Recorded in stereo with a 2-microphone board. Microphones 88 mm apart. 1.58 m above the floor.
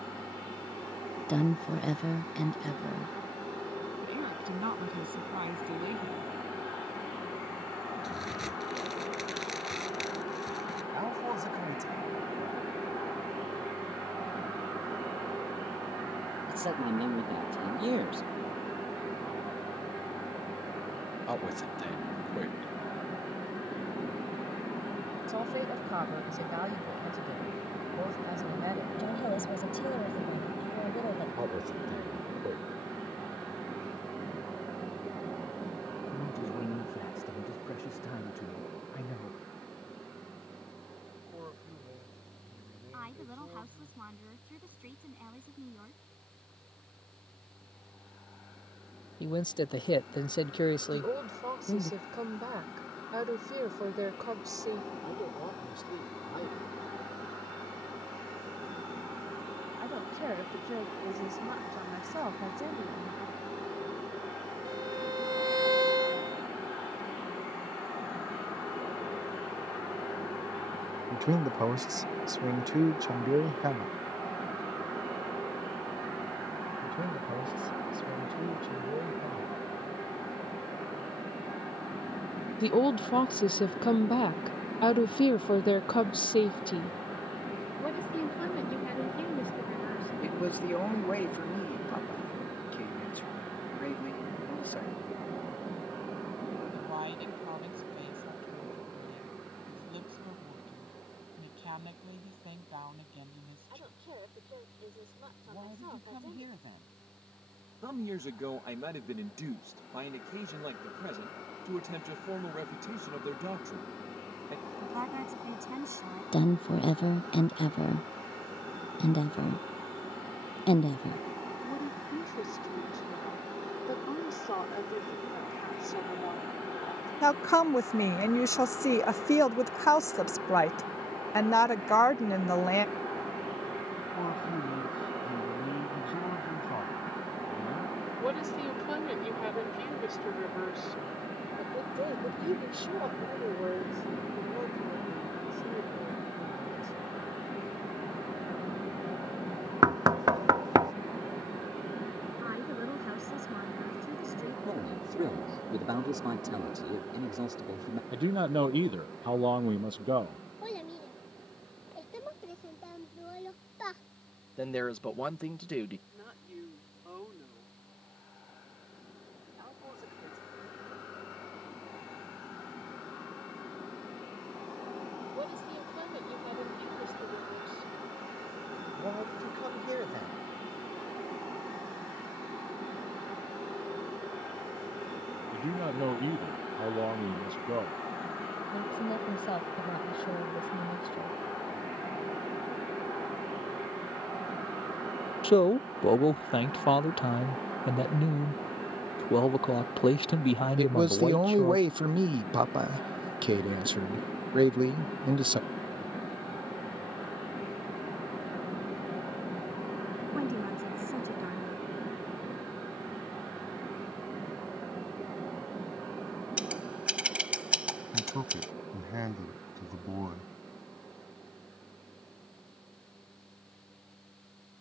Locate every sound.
1.3 s a woman speaking: 15° left (ahead or behind); by 3.1 s 5° left (ahead or behind)
4.0 s a woman speaking: 75° right (ahead or behind)
8.0 s a crack: 5° right (ahead or behind)
10.9 s a man speaking: 45° right (ahead or behind)
16.5 s a man speaking: 80° right
21.3 s a man speaking: 5° left (ahead or behind)
25.3 s a woman speaking: 35° right (ahead or behind)
29.0 s a woman speaking: 85° left
31.4 s a man speaking: 50° right (ahead or behind)
36.1 s a man speaking: 30° left (ahead or behind)
41.3 s a man speaking: 30° right (ahead or behind)
42.9 s a woman speaking: 15° right (ahead or behind)
49.2 s a man speaking: 55° left (ahead or behind)
50.9 s a woman speaking: 45° right (ahead or behind)
55.0 s a man speaking: 55° left (ahead or behind)
59.8 s a woman speaking: 35° right (ahead or behind)
64.7 s a violin: 45° right (ahead or behind)
71.1 s a man speaking: 45° right (ahead or behind)
76.8 s a man speaking: 65° right (ahead or behind)
82.6 s a woman speaking: 65° left (ahead or behind)
87.8 s a woman speaking: 20° left (ahead or behind)
90.2 s a man speaking: 15° left (ahead or behind)
96.7 s a woman speaking: 80° right
103.7 s a woman speaking: 70° right (ahead or behind)
105.5 s a man speaking: 75° right (ahead or behind)
107.8 s a man speaking: 35° right (ahead or behind)
114.7 s a woman speaking: 30° right (ahead or behind)
116.3 s a woman speaking: 75° left (ahead or behind)
121.6 s a woman speaking: 45° left (ahead or behind)
127.2 s a woman speaking: 35° left (ahead or behind)
134.2 s a man speaking: 65° left (ahead or behind)
138.2 s a woman speaking: 5° right (ahead or behind)
141.6 s a woman speaking: 70° right (ahead or behind)
143.2 s a man speaking: 35° right (ahead or behind)
149.8 s knocking: 45° right (ahead or behind)
152.4 s a woman speaking: 35° right (ahead or behind)
154.7 s a man speaking: 45° right (ahead or behind)
158.1 s a man speaking: 60° right (ahead or behind)
160.6 s a child speaking: 10° left (ahead or behind)
164.6 s a man speaking: 10° left (ahead or behind)
166.1 s a woman speaking: 15° right (ahead or behind)
169.6 s a man speaking: 45° right (ahead or behind)
175.3 s a woman speaking: 80° right
178.9 s a man speaking: 45° right (ahead or behind)
185.5 s a man speaking: 60° right (ahead or behind)
188.7 s a woman speaking: 65° left (ahead or behind)
195.4 s a man speaking: 80° left
200.8 s a man speaking: 65° right (ahead or behind)
210.3 s a woman speaking: 30° right (ahead or behind)
216.6 s scissors: 15° right (ahead or behind)
218.1 s a man speaking: 40° right (ahead or behind)